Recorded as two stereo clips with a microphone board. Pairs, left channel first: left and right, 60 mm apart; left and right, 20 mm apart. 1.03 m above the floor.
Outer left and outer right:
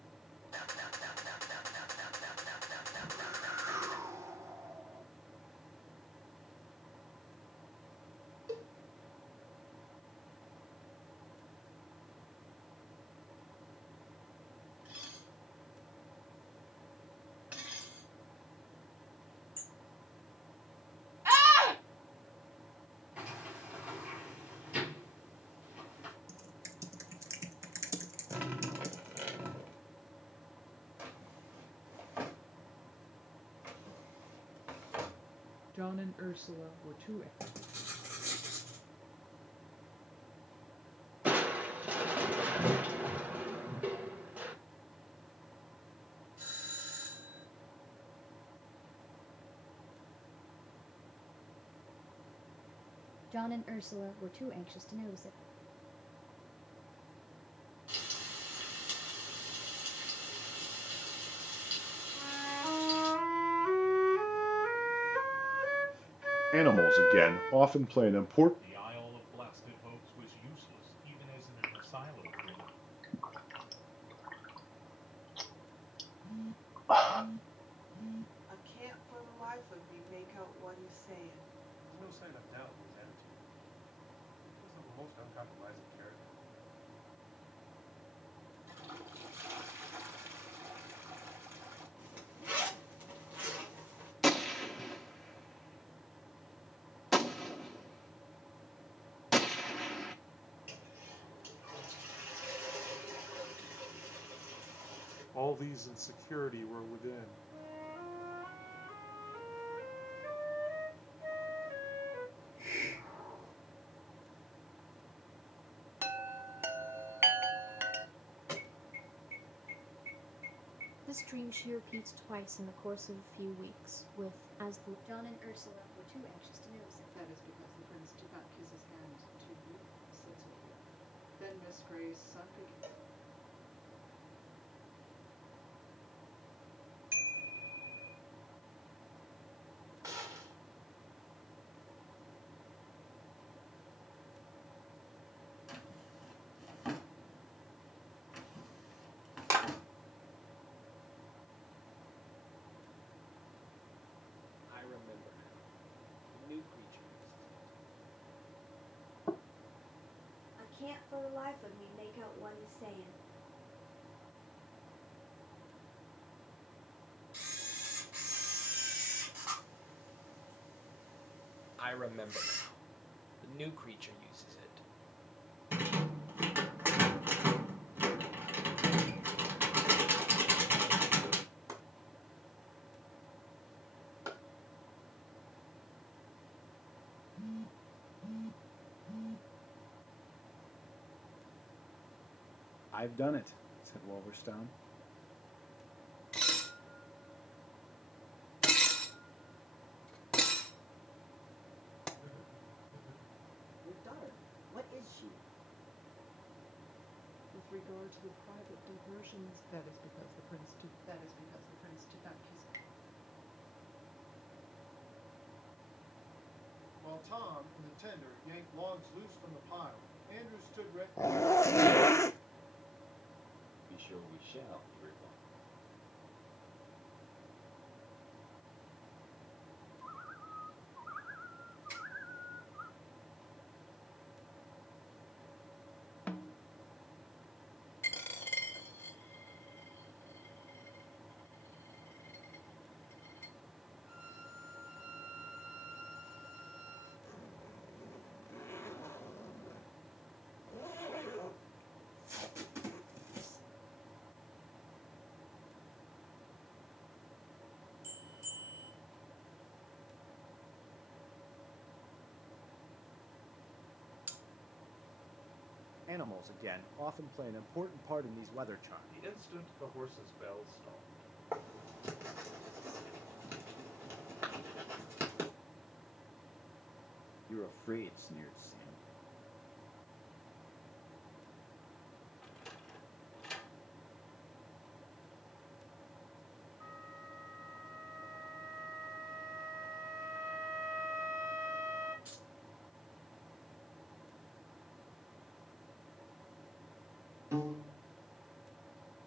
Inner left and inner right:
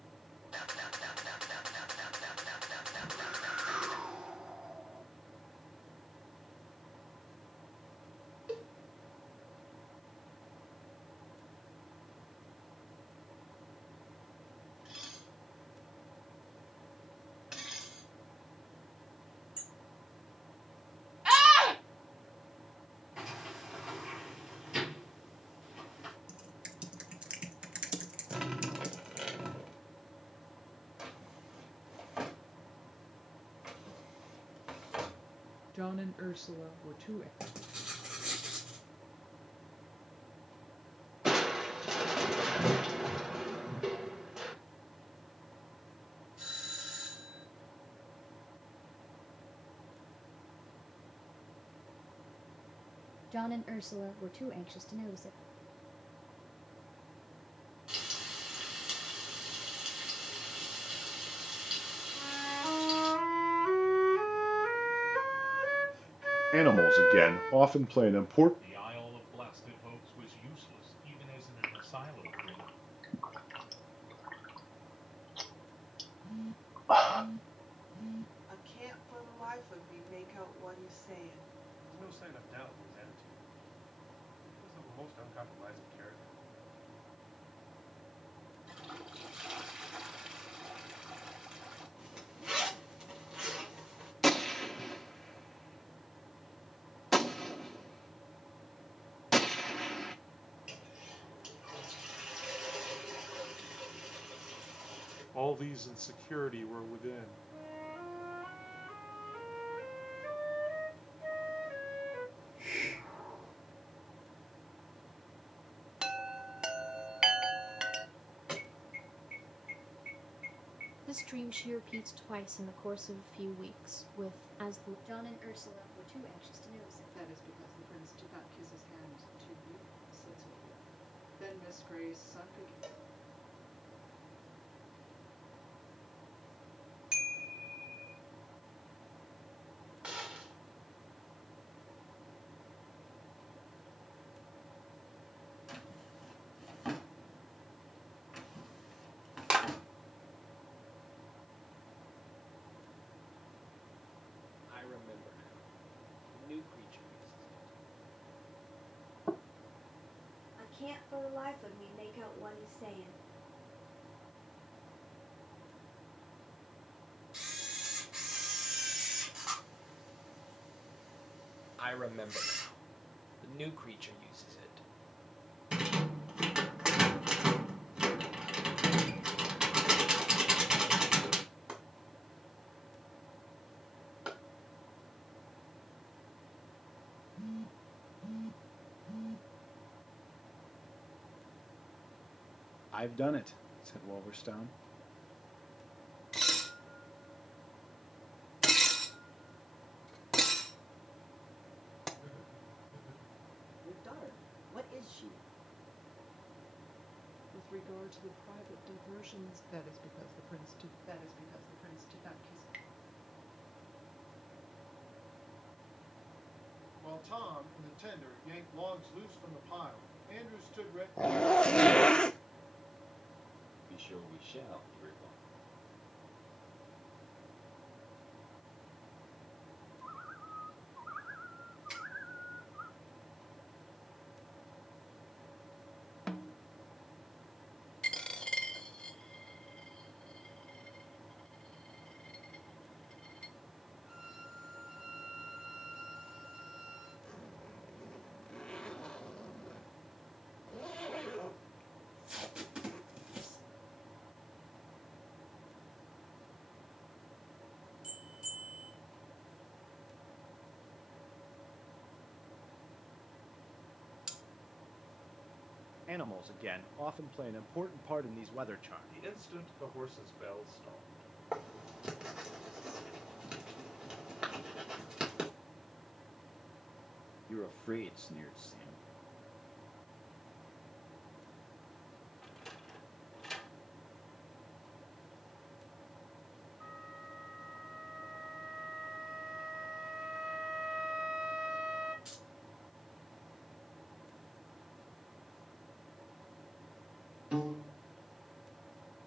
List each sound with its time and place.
0.5 s a camera shutter: 50° right (ahead or behind), 5 m
3.0 s a whoosh: 55° right (ahead or behind), 0.8 m
8.5 s a cowbell: 85° right, 1.8 m
14.8 s dishes clattering: 25° right (ahead or behind), 2 m
19.6 s hammering: 40° right (ahead or behind), 5.5 m
21.2 s a scream: 45° right (ahead or behind), 1.7 m
23.2 s a sliding door: 25° right (ahead or behind), 3.5 m
26.3 s typing on a keyboard: 60° right (ahead or behind), 1.0 m
28.3 s dripping: 35° right (ahead or behind), 2.5 m
31.0 s a drawer: 30° right (ahead or behind), 2.5 m
35.7 s a woman speaking: 20° right (ahead or behind), 0.7 m
37.4 s writing: 45° right (ahead or behind), 3 m
41.2 s crushing: 25° right (ahead or behind), 0.9 m
46.4 s a doorbell: 40° right (ahead or behind), 5.5 m
53.3 s a woman speaking: 10° right (ahead or behind), 0.6 m
57.9 s frying: 35° right (ahead or behind), 4.5 m
62.1 s a flute: 10° right (ahead or behind), 1.8 m
66.5 s a man speaking: 10° right (ahead or behind), 0.7 m
68.6 s a man speaking: 40° right (ahead or behind), 5 m
71.6 s a gasp: 5° right (ahead or behind), 1.5 m
76.2 s a phone buzzing: 25° right (ahead or behind), 2.5 m
78.5 s a woman speaking: 30° right (ahead or behind), 3 m
81.8 s a man speaking: 85° right, 2 m
88.7 s a toilet flushing: 45° right (ahead or behind), 1.5 m
92.0 s a zipper: 30° right (ahead or behind), 5 m
94.2 s a gunshot: centre (ahead or behind), 0.8 m
100.7 s a toilet flushing: 45° right (ahead or behind), 6 m
105.3 s a man speaking: 55° left (ahead or behind), 0.8 m
107.5 s a flute: 55° right (ahead or behind), 3 m
112.4 s a hiss: 50° right (ahead or behind), 3.5 m
116.0 s a chime: 40° right (ahead or behind), 0.7 m
118.5 s an alarm: 50° right (ahead or behind), 4 m
121.1 s a woman speaking: 45° right (ahead or behind), 1.0 m
125.0 s a woman speaking: 20° right (ahead or behind), 2.5 m
127.1 s a woman speaking: 25° right (ahead or behind), 3 m
132.8 s a cowbell: 40° right (ahead or behind), 1.0 m
137.1 s a chime: 45° right (ahead or behind), 4 m
140.0 s a gunshot: 70° right (ahead or behind), 2.5 m
145.7 s a drawer: 5° right (ahead or behind), 1.8 m
149.5 s a clap: 55° right (ahead or behind), 1.9 m
154.7 s a man speaking: 60° right (ahead or behind), 2 m
159.3 s knocking: 65° left (ahead or behind), 0.6 m
160.6 s a woman speaking: 35° right (ahead or behind), 2.5 m
167.3 s a camera shutter: 35° right (ahead or behind), 4 m
171.8 s a man speaking: 5° right (ahead or behind), 1.3 m
175.7 s a rattle: 40° right (ahead or behind), 1.2 m
181.7 s chopping: 60° right (ahead or behind), 3 m
187.4 s a phone buzzing: 5° left (ahead or behind), 1.1 m
192.9 s a man speaking: 40° left (ahead or behind), 0.7 m
196.3 s dishes clattering: 10° left (ahead or behind), 0.9 m
202.2 s laughter: 60° right (ahead or behind), 4 m
203.8 s a man speaking: 55° right (ahead or behind), 2.5 m
207.5 s a woman speaking: 35° right (ahead or behind), 1.3 m
209.7 s a woman speaking: 45° left (ahead or behind), 0.8 m
211.1 s a woman speaking: 40° right (ahead or behind), 5.5 m
212.7 s tapping: 70° right (ahead or behind), 0.7 m
217.0 s a man speaking: 65° right (ahead or behind), 3.5 m
221.2 s a zipper: 55° left (ahead or behind), 0.6 m
223.8 s a man speaking: 30° right (ahead or behind), 5 m
230.0 s a bird: 5° right (ahead or behind), 0.8 m
231.9 s a finger snap: 35° right (ahead or behind), 6 m
236.3 s a snare drum: 20° left (ahead or behind), 0.6 m
238.0 s a dropped coin: 40° left (ahead or behind), 1.0 m
244.1 s a violin: 35° right (ahead or behind), 3 m
247.2 s a zipper: 45° left (ahead or behind), 1.0 m
252.0 s tape being pulled: 50° right (ahead or behind), 2.5 m
258.0 s a bell: 45° right (ahead or behind), 3.5 m
264.3 s cutlery clinking: 35° right (ahead or behind), 0.7 m
266.1 s a man speaking: 70° right (ahead or behind), 0.5 m
269.1 s a man speaking: 30° right (ahead or behind), 3.5 m
271.5 s writing: 45° right (ahead or behind), 2.5 m
277.5 s a man speaking: 40° left (ahead or behind), 0.6 m
282.4 s a sliding door: 10° left (ahead or behind), 1.1 m
286.8 s a flute: 60° right (ahead or behind), 2.5 m
292.2 s keys jangling: 30° right (ahead or behind), 3.5 m
297.5 s a piano: 60° right (ahead or behind), 1.8 m